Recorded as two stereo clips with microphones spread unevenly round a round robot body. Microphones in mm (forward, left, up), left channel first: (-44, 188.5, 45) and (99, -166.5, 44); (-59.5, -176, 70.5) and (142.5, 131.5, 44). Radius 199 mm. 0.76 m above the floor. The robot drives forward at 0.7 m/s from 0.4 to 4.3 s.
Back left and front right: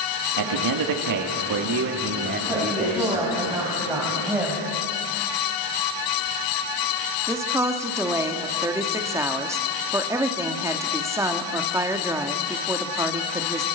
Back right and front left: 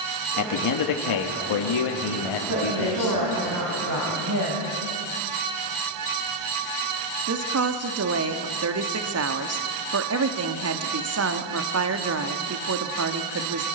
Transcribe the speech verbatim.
At the end of the case where you and he met So three days this wasn't earlier. not about him. This caused a delay of thirty-six hours, for everything had to be sung or fire dried before the party could resume.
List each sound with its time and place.
0.4 s a man speaking: 85° right, 1.7 m; by 3.5 s 145° right, 2.5 m
2.5 s a woman speaking: 10° left, 6 m; by 4.7 s 15° left, 4.5 m
7.3 s a woman speaking: 15° left, 1.7 m